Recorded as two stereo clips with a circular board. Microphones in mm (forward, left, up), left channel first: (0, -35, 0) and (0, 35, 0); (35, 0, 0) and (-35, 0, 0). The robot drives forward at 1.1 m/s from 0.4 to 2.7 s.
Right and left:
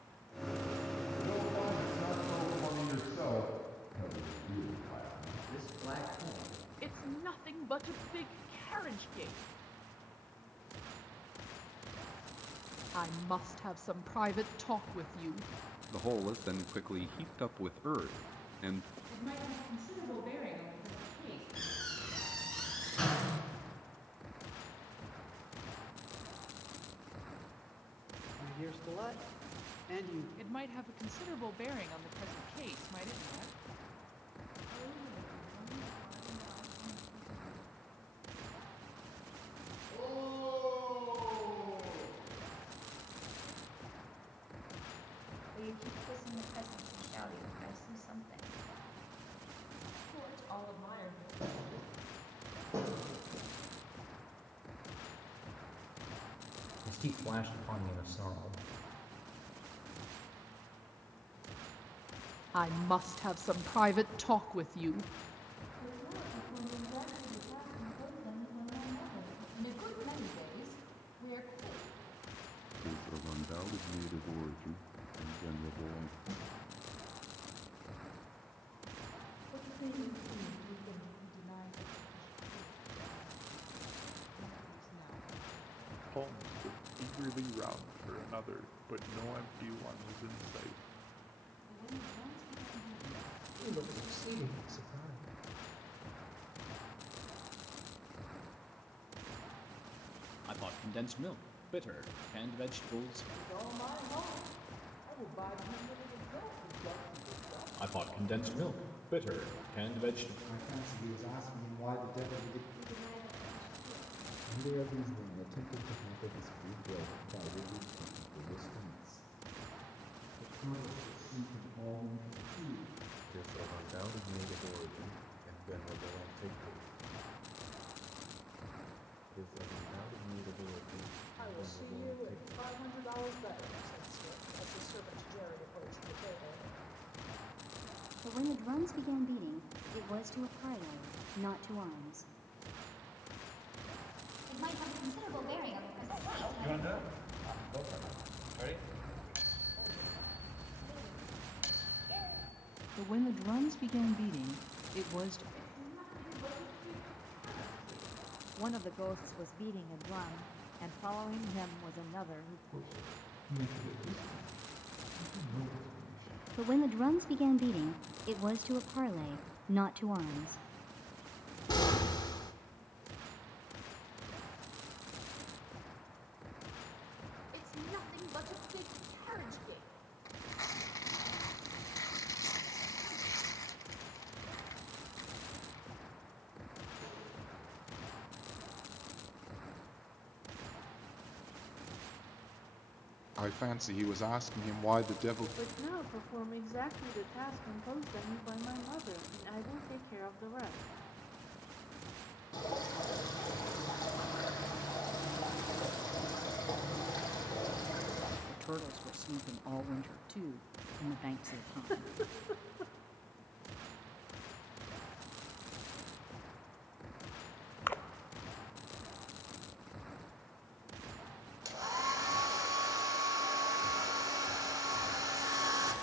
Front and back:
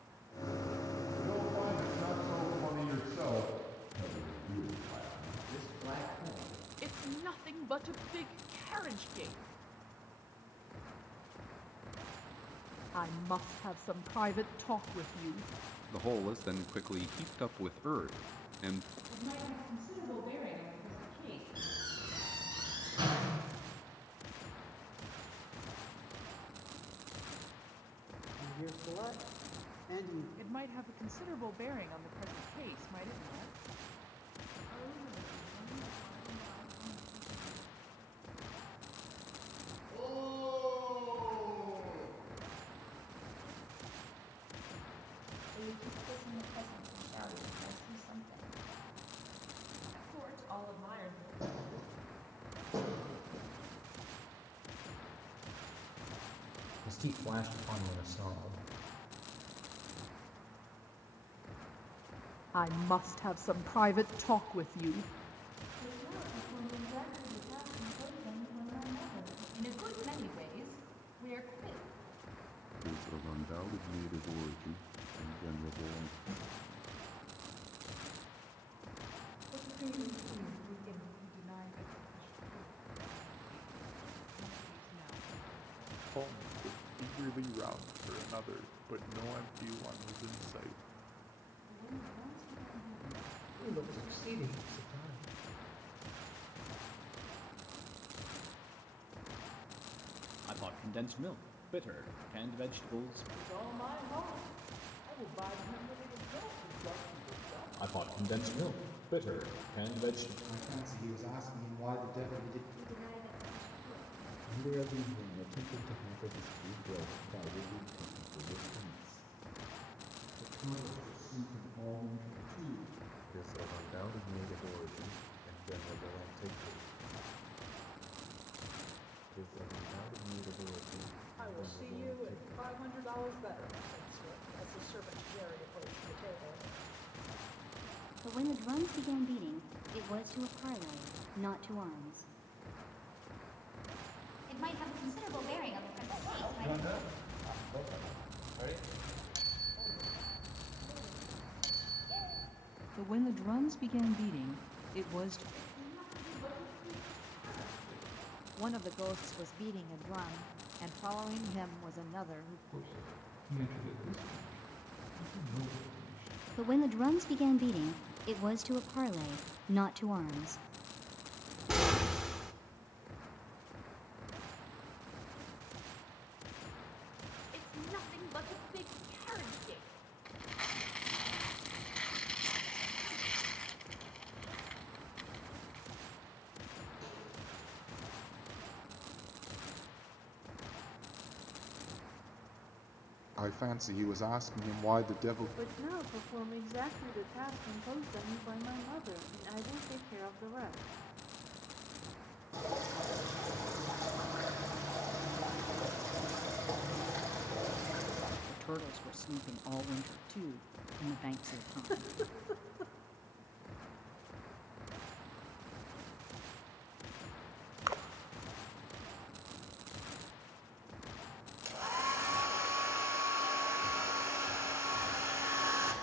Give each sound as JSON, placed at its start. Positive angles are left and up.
{"t": 1.2, "sound": "a man speaking", "azimuth_deg": -120, "distance_m": 3.5}
{"t": 5.5, "sound": "a man speaking", "azimuth_deg": -165, "distance_m": 7.0}
{"t": 6.8, "sound": "a woman speaking", "azimuth_deg": -125, "distance_m": 0.9}
{"t": 12.9, "sound": "a woman speaking", "azimuth_deg": -15, "distance_m": 0.5}
{"t": 15.9, "sound": "a man speaking", "azimuth_deg": 125, "distance_m": 0.6}
{"t": 19.1, "sound": "a woman speaking", "azimuth_deg": 175, "distance_m": 8.0}
{"t": 21.6, "sound": "a door slam", "azimuth_deg": -170, "distance_m": 5.0}
{"t": 28.4, "sound": "a man speaking", "azimuth_deg": -5, "distance_m": 2.0}
{"t": 30.4, "sound": "a woman speaking", "azimuth_deg": 180, "distance_m": 0.7}
{"t": 34.7, "sound": "a woman speaking", "azimuth_deg": 105, "distance_m": 5.5}
{"t": 39.9, "sound": "a shout", "azimuth_deg": -155, "distance_m": 10.0}
{"t": 45.5, "sound": "a woman speaking", "azimuth_deg": -170, "distance_m": 4.0}
{"t": 49.9, "sound": "a woman speaking", "azimuth_deg": -125, "distance_m": 4.0}
{"t": 51.4, "sound": "a thud", "azimuth_deg": 140, "distance_m": 6.5}
{"t": 56.9, "sound": "a man speaking", "azimuth_deg": -150, "distance_m": 2.0}
{"t": 62.5, "sound": "a woman speaking", "azimuth_deg": 5, "distance_m": 0.6}
{"t": 65.8, "sound": "a woman speaking", "azimuth_deg": -115, "distance_m": 4.5}
{"t": 69.5, "sound": "a woman speaking", "azimuth_deg": -110, "distance_m": 4.0}
{"t": 72.8, "sound": "a man speaking", "azimuth_deg": -75, "distance_m": 0.9}
{"t": 76.3, "sound": "a snare drum", "azimuth_deg": 120, "distance_m": 3.0}
{"t": 79.5, "sound": "a woman speaking", "azimuth_deg": -115, "distance_m": 3.5}
{"t": 81.2, "sound": "a woman speaking", "azimuth_deg": -115, "distance_m": 4.0}
{"t": 86.1, "sound": "a man speaking", "azimuth_deg": 145, "distance_m": 0.8}
{"t": 91.7, "sound": "a woman speaking", "azimuth_deg": 170, "distance_m": 4.0}
{"t": 93.6, "sound": "a woman speaking", "azimuth_deg": 120, "distance_m": 3.0}
{"t": 100.5, "sound": "a man speaking", "azimuth_deg": -165, "distance_m": 1.1}
{"t": 103.4, "sound": "a woman speaking", "azimuth_deg": -120, "distance_m": 3.0}
{"t": 107.8, "sound": "a man speaking", "azimuth_deg": -15, "distance_m": 2.0}
{"t": 110.5, "sound": "a man speaking", "azimuth_deg": -145, "distance_m": 9.0}
{"t": 112.7, "sound": "a woman speaking", "azimuth_deg": 130, "distance_m": 8.5}
{"t": 114.5, "sound": "a man speaking", "azimuth_deg": -80, "distance_m": 2.0}
{"t": 120.4, "sound": "a woman speaking", "azimuth_deg": 130, "distance_m": 8.0}
{"t": 123.3, "sound": "a man speaking", "azimuth_deg": 40, "distance_m": 2.5}
{"t": 129.3, "sound": "a man speaking", "azimuth_deg": 40, "distance_m": 2.0}
{"t": 131.4, "sound": "a woman speaking", "azimuth_deg": -110, "distance_m": 3.0}
{"t": 138.2, "sound": "a woman speaking", "azimuth_deg": 120, "distance_m": 1.1}
{"t": 144.5, "sound": "a woman speaking", "azimuth_deg": 80, "distance_m": 5.0}
{"t": 146.1, "sound": "a bicycle bell", "azimuth_deg": 155, "distance_m": 2.5}
{"t": 153.0, "sound": "a woman speaking", "azimuth_deg": -50, "distance_m": 0.8}
{"t": 155.5, "sound": "a woman speaking", "azimuth_deg": 130, "distance_m": 6.0}
{"t": 158.6, "sound": "a woman speaking", "azimuth_deg": -85, "distance_m": 0.6}
{"t": 162.7, "sound": "a man speaking", "azimuth_deg": 115, "distance_m": 6.0}
{"t": 166.6, "sound": "a woman speaking", "azimuth_deg": 95, "distance_m": 0.5}
{"t": 171.7, "sound": "an explosion", "azimuth_deg": -95, "distance_m": 1.0}
{"t": 177.5, "sound": "a woman speaking", "azimuth_deg": 65, "distance_m": 2.0}
{"t": 180.2, "sound": "tearing paper", "azimuth_deg": -75, "distance_m": 0.7}
{"t": 187.0, "sound": "a snare drum", "azimuth_deg": 145, "distance_m": 7.5}
{"t": 193.4, "sound": "a man speaking", "azimuth_deg": 180, "distance_m": 0.8}
{"t": 195.6, "sound": "a woman speaking", "azimuth_deg": -135, "distance_m": 1.3}
{"t": 202.5, "sound": "dripping", "azimuth_deg": -125, "distance_m": 5.5}
{"t": 208.5, "sound": "a woman speaking", "azimuth_deg": 45, "distance_m": 0.7}
{"t": 211.4, "sound": "a giggle", "azimuth_deg": -40, "distance_m": 1.4}
{"t": 217.9, "sound": "a splash", "azimuth_deg": -145, "distance_m": 0.7}
{"t": 221.7, "sound": "a hair dryer", "azimuth_deg": 125, "distance_m": 2.5}